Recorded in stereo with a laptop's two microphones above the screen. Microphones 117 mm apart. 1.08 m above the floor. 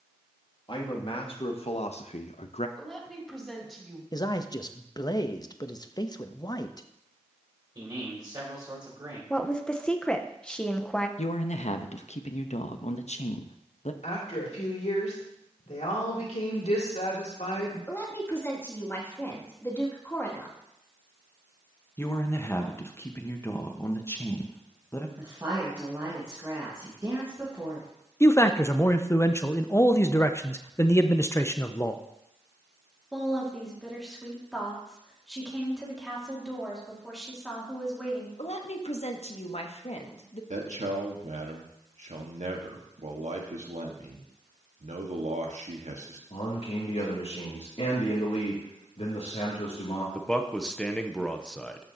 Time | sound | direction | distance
0.7 | a man speaking | 45° left (ahead or behind) | 1.5 m
2.8 | a woman speaking | 5° right (ahead or behind) | 3 m
4.1 | a man speaking | 35° left (ahead or behind) | 0.8 m
7.8 | a man speaking | 40° right (ahead or behind) | 5 m
9.3 | a woman speaking | 5° left (ahead or behind) | 0.8 m
11.2 | a man speaking | 70° left (ahead or behind) | 0.8 m
14.0 | a woman speaking | 80° left | 3 m
17.9 | a woman speaking | 20° left (ahead or behind) | 2 m
22.0 | a man speaking | 20° left (ahead or behind) | 1.0 m
25.2 | a woman speaking | 25° right (ahead or behind) | 1.6 m
28.2 | a man speaking | 20° left (ahead or behind) | 0.5 m
33.1 | a woman speaking | centre (ahead or behind) | 2 m
38.4 | a woman speaking | 65° left (ahead or behind) | 1.1 m
40.5 | a man speaking | 85° right | 1.5 m
46.3 | a man speaking | 65° left (ahead or behind) | 2.5 m
50.1 | a man speaking | 10° left (ahead or behind) | 0.6 m